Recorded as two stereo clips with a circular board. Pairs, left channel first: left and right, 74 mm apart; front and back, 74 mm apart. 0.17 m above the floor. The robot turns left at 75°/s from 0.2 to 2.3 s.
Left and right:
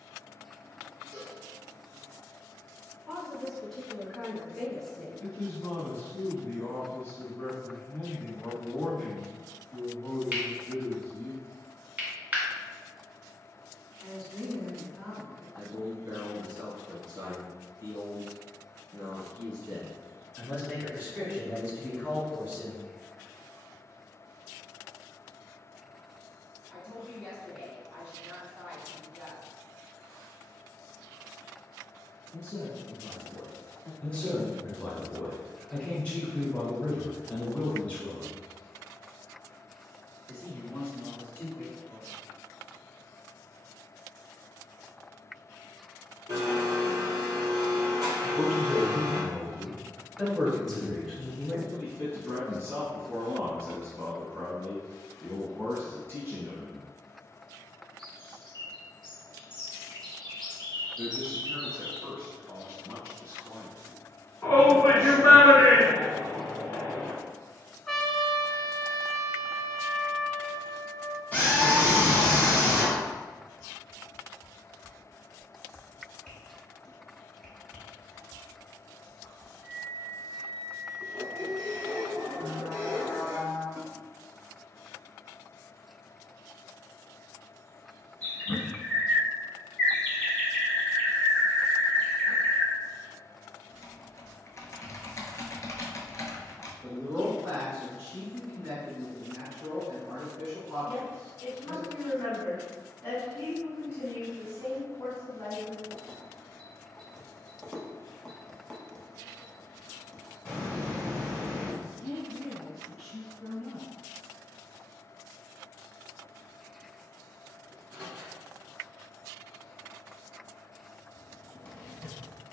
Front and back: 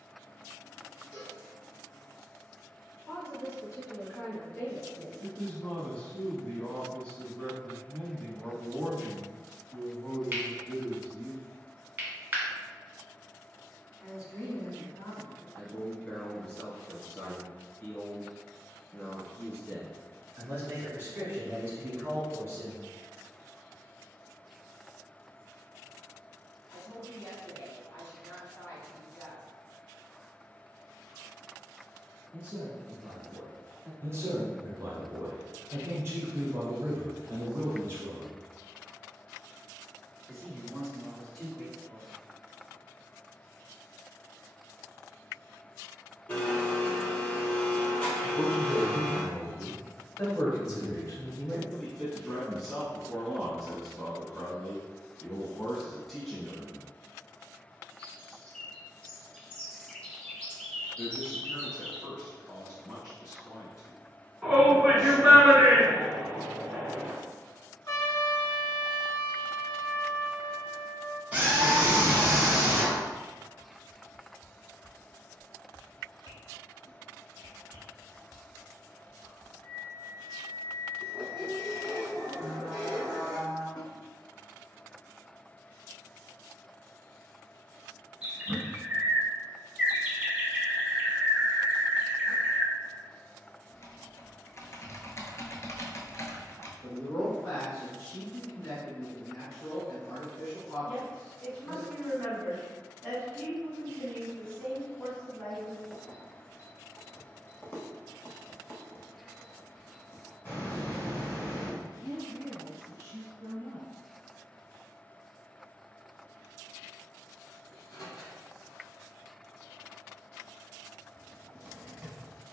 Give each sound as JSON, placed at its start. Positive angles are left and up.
{"t": 1.1, "sound": "a cowbell", "azimuth_deg": -155, "distance_m": 1.7}
{"t": 3.1, "sound": "a woman speaking", "azimuth_deg": 5, "distance_m": 1.8}
{"t": 5.2, "sound": "a man speaking", "azimuth_deg": 65, "distance_m": 1.1}
{"t": 10.3, "sound": "cutlery clinking", "azimuth_deg": -140, "distance_m": 1.0}
{"t": 14.0, "sound": "a woman speaking", "azimuth_deg": -10, "distance_m": 1.4}
{"t": 15.6, "sound": "a man speaking", "azimuth_deg": -60, "distance_m": 1.9}
{"t": 20.4, "sound": "a man speaking", "azimuth_deg": -155, "distance_m": 1.3}
{"t": 26.7, "sound": "a woman speaking", "azimuth_deg": -25, "distance_m": 1.4}
{"t": 32.3, "sound": "a man speaking", "azimuth_deg": 120, "distance_m": 1.2}
{"t": 34.0, "sound": "a man speaking", "azimuth_deg": 155, "distance_m": 1.3}
{"t": 40.3, "sound": "a man speaking", "azimuth_deg": 80, "distance_m": 1.4}
{"t": 46.3, "sound": "a blender", "azimuth_deg": -65, "distance_m": 1.8}
{"t": 48.2, "sound": "a man speaking", "azimuth_deg": 0, "distance_m": 1.5}
{"t": 51.7, "sound": "a man speaking", "azimuth_deg": -85, "distance_m": 1.8}
{"t": 58.0, "sound": "a bird", "azimuth_deg": -75, "distance_m": 1.1}
{"t": 61.0, "sound": "a man speaking", "azimuth_deg": -40, "distance_m": 2.0}
{"t": 64.4, "sound": "a shout", "azimuth_deg": 100, "distance_m": 1.3}
{"t": 67.9, "sound": "a trumpet", "azimuth_deg": 10, "distance_m": 0.7}
{"t": 71.3, "sound": "a scream", "azimuth_deg": 130, "distance_m": 1.4}
{"t": 73.6, "sound": "a whoosh", "azimuth_deg": 170, "distance_m": 0.8}
{"t": 79.6, "sound": "a flute", "azimuth_deg": -40, "distance_m": 0.7}
{"t": 81.0, "sound": "a squeak", "azimuth_deg": -50, "distance_m": 1.9}
{"t": 82.4, "sound": "frying", "azimuth_deg": 80, "distance_m": 1.4}
{"t": 83.8, "sound": "a snare drum", "azimuth_deg": -20, "distance_m": 1.7}
{"t": 88.2, "sound": "a bird", "azimuth_deg": 135, "distance_m": 0.9}
{"t": 93.7, "sound": "typing on a keyboard", "azimuth_deg": 45, "distance_m": 0.6}
{"t": 96.8, "sound": "a man speaking", "azimuth_deg": -45, "distance_m": 1.9}
{"t": 100.8, "sound": "a woman speaking", "azimuth_deg": 75, "distance_m": 1.5}
{"t": 105.9, "sound": "keys jangling", "azimuth_deg": 20, "distance_m": 0.8}
{"t": 110.5, "sound": "a hiss", "azimuth_deg": 35, "distance_m": 1.5}
{"t": 111.8, "sound": "a woman speaking", "azimuth_deg": 175, "distance_m": 1.6}
{"t": 117.7, "sound": "a microwave", "azimuth_deg": -25, "distance_m": 1.9}
{"t": 121.2, "sound": "a cupboard door", "azimuth_deg": 140, "distance_m": 0.7}